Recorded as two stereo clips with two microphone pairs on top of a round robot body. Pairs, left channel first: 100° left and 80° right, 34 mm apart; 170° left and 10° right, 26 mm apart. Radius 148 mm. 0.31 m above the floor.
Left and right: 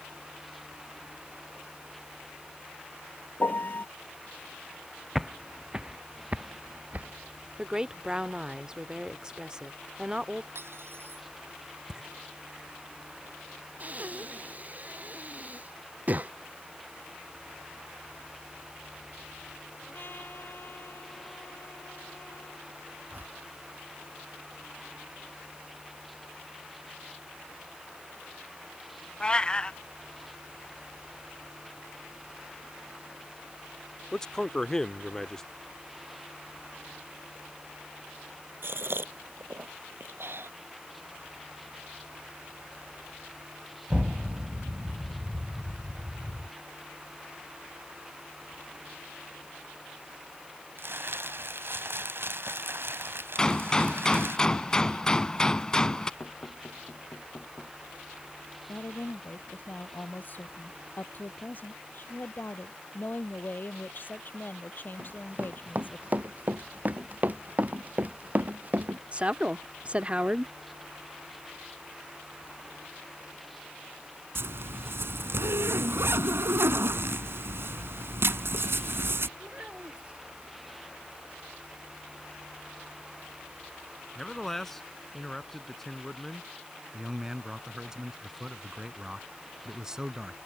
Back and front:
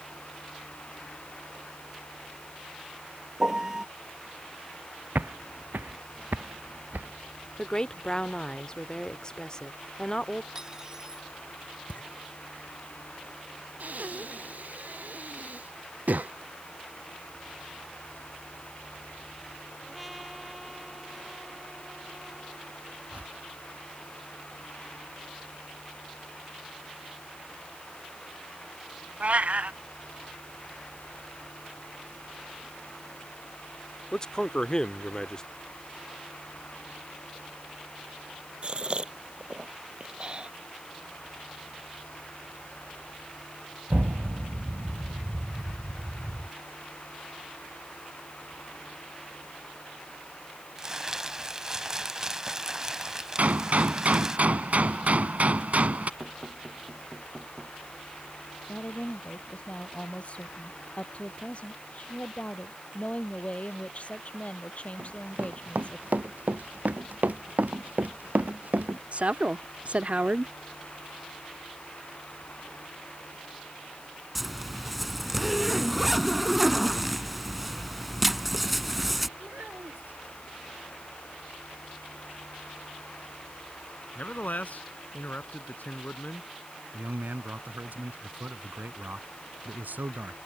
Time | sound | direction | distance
3.4 | a piano | 60° left | ?
5.2 | footsteps | straight ahead | ?
7.6 | a woman speaking | 155° right | ?
10.6 | cutlery clinking | 75° right | ?
11.9 | footsteps | 150° right | ?
13.8 | breathing | 35° right | ?
19.8 | a trumpet | 80° left | ?
23.1 | a whoosh | 45° right | ?
29.2 | a cat meowing | 35° left | ?
34.1 | a man speaking | 150° left | ?
38.6 | a gasp | 65° right | ?
43.9 | an explosion | 15° right | ?
50.8 | crumpling | 80° right | ?
53.4 | a gunshot | 30° left | ?
56.2 | knocking | 55° left | ?
58.7 | a woman speaking | 130° left | ?
65.0 | running footsteps | 35° right | ?
69.1 | a woman speaking | 30° right | ?
74.3 | a zipper | 95° right | ?
79.4 | a child speaking | 25° right | ?
84.2 | a man speaking | straight behind | ?
86.9 | a man speaking | 5° right | ?